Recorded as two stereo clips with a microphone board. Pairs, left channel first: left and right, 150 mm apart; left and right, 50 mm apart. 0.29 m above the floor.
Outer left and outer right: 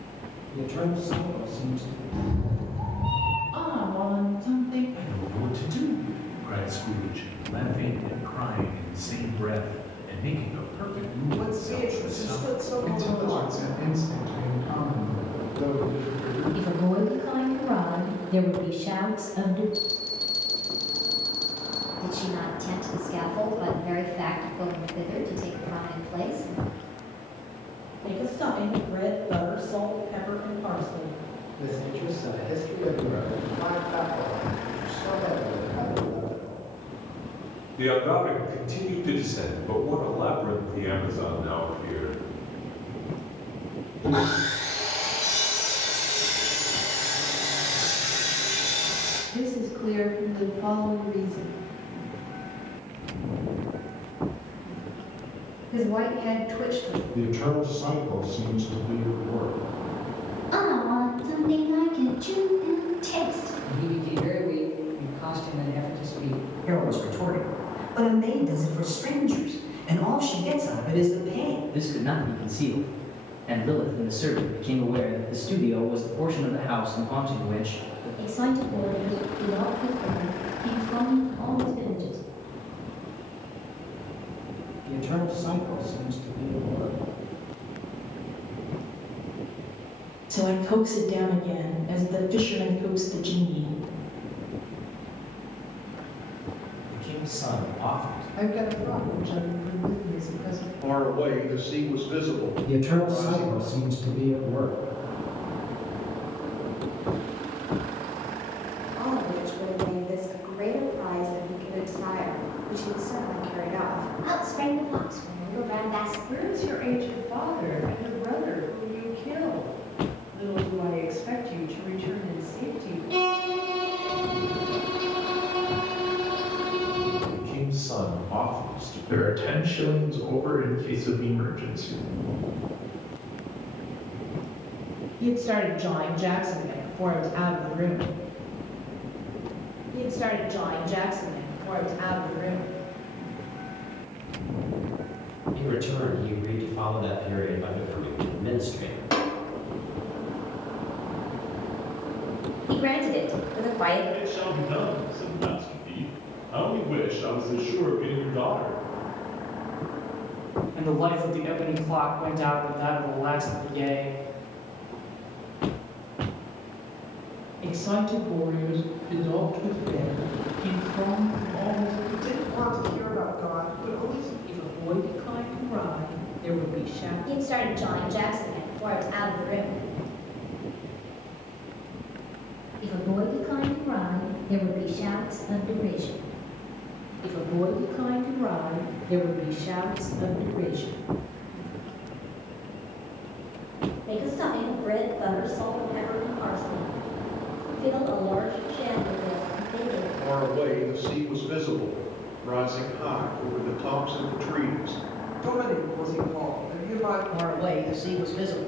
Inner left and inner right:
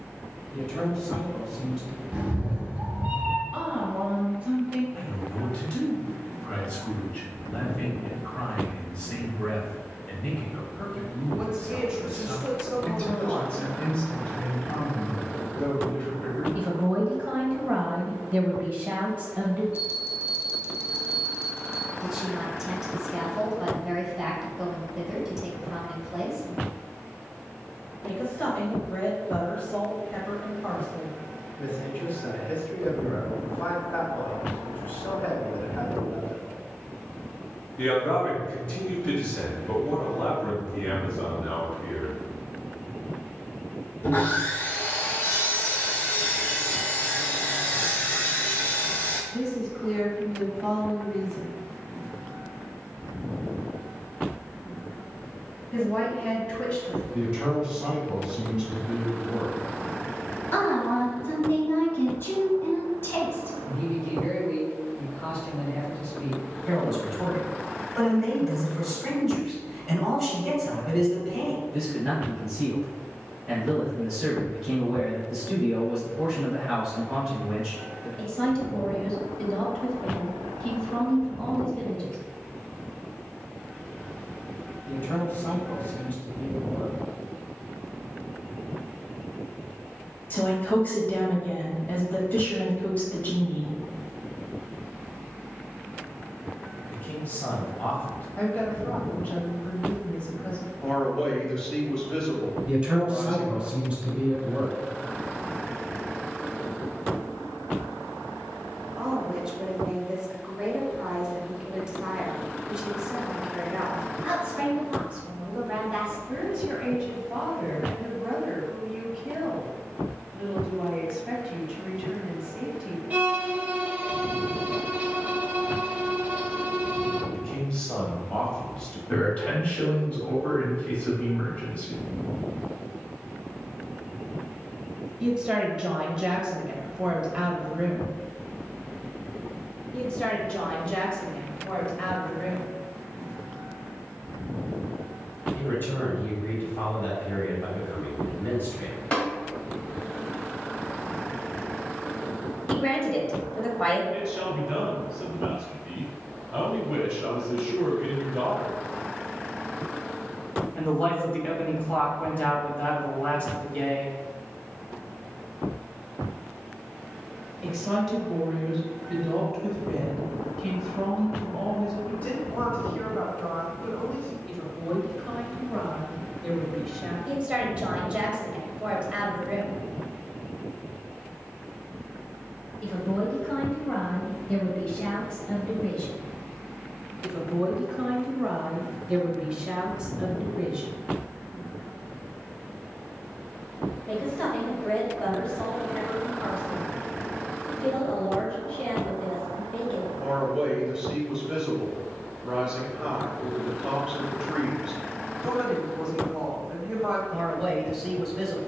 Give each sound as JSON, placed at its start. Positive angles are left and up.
{"t": 0.5, "sound": "a man speaking", "side_deg": 20, "distance_m": 1.3}
{"t": 2.1, "sound": "a cat meowing", "side_deg": -30, "distance_m": 0.8}
{"t": 3.5, "sound": "a woman speaking", "side_deg": -30, "distance_m": 1.2}
{"t": 4.9, "sound": "a man speaking", "side_deg": 20, "distance_m": 1.7}
{"t": 11.4, "sound": "a woman speaking", "side_deg": -15, "distance_m": 1.0}
{"t": 12.8, "sound": "a man speaking", "side_deg": 25, "distance_m": 1.1}
{"t": 16.5, "sound": "a woman speaking", "side_deg": -20, "distance_m": 1.1}
{"t": 19.7, "sound": "a bell", "side_deg": 60, "distance_m": 0.5}
{"t": 22.0, "sound": "a woman speaking", "side_deg": -10, "distance_m": 1.4}
{"t": 28.0, "sound": "a woman speaking", "side_deg": 35, "distance_m": 1.4}
{"t": 31.6, "sound": "a man speaking", "side_deg": 40, "distance_m": 1.3}
{"t": 37.8, "sound": "a man speaking", "side_deg": 25, "distance_m": 1.1}
{"t": 44.0, "sound": "sawing", "side_deg": 50, "distance_m": 1.5}
{"t": 49.3, "sound": "a woman speaking", "side_deg": 5, "distance_m": 1.5}
{"t": 55.7, "sound": "a woman speaking", "side_deg": 25, "distance_m": 1.7}
{"t": 57.1, "sound": "a man speaking", "side_deg": -20, "distance_m": 1.3}
{"t": 60.5, "sound": "a woman speaking", "side_deg": 50, "distance_m": 1.6}
{"t": 63.6, "sound": "a man speaking", "side_deg": 25, "distance_m": 1.5}
{"t": 66.7, "sound": "a man speaking", "side_deg": 0, "distance_m": 1.8}
{"t": 71.7, "sound": "a man speaking", "side_deg": -10, "distance_m": 1.6}
{"t": 78.2, "sound": "a woman speaking", "side_deg": 20, "distance_m": 1.3}
{"t": 84.9, "sound": "a man speaking", "side_deg": 40, "distance_m": 1.5}
{"t": 90.3, "sound": "a woman speaking", "side_deg": 40, "distance_m": 1.3}
{"t": 96.9, "sound": "a man speaking", "side_deg": 35, "distance_m": 1.1}
{"t": 98.4, "sound": "a woman speaking", "side_deg": 30, "distance_m": 1.3}
{"t": 100.8, "sound": "a man speaking", "side_deg": 15, "distance_m": 1.0}
{"t": 102.7, "sound": "a man speaking", "side_deg": -20, "distance_m": 1.5}
{"t": 109.0, "sound": "a woman speaking", "side_deg": -20, "distance_m": 0.9}
{"t": 114.2, "sound": "a woman speaking", "side_deg": -25, "distance_m": 2.0}
{"t": 116.3, "sound": "a woman speaking", "side_deg": -15, "distance_m": 1.9}
{"t": 123.1, "sound": "a violin", "side_deg": -30, "distance_m": 0.6}
{"t": 127.3, "sound": "a man speaking", "side_deg": 15, "distance_m": 1.2}
{"t": 129.1, "sound": "a man speaking", "side_deg": 30, "distance_m": 1.6}
{"t": 135.2, "sound": "a woman speaking", "side_deg": -20, "distance_m": 1.0}
{"t": 139.9, "sound": "a woman speaking", "side_deg": 20, "distance_m": 1.0}
{"t": 145.6, "sound": "a man speaking", "side_deg": 45, "distance_m": 1.7}
{"t": 149.1, "sound": "tapping", "side_deg": 25, "distance_m": 1.6}
{"t": 152.7, "sound": "a woman speaking", "side_deg": 15, "distance_m": 1.0}
{"t": 154.1, "sound": "a man speaking", "side_deg": -15, "distance_m": 1.3}
{"t": 160.8, "sound": "a man speaking", "side_deg": 30, "distance_m": 1.1}
{"t": 167.6, "sound": "a woman speaking", "side_deg": 0, "distance_m": 1.5}
{"t": 172.1, "sound": "a woman speaking", "side_deg": 30, "distance_m": 1.2}
{"t": 174.5, "sound": "a woman speaking", "side_deg": 5, "distance_m": 1.0}
{"t": 177.3, "sound": "a woman speaking", "side_deg": -25, "distance_m": 1.0}
{"t": 182.8, "sound": "a woman speaking", "side_deg": 20, "distance_m": 1.1}
{"t": 187.2, "sound": "a woman speaking", "side_deg": -20, "distance_m": 0.9}
{"t": 194.1, "sound": "a woman speaking", "side_deg": 20, "distance_m": 1.3}
{"t": 200.2, "sound": "a man speaking", "side_deg": -15, "distance_m": 1.1}
{"t": 205.4, "sound": "a woman speaking", "side_deg": -15, "distance_m": 1.2}
{"t": 207.3, "sound": "a man speaking", "side_deg": 5, "distance_m": 1.5}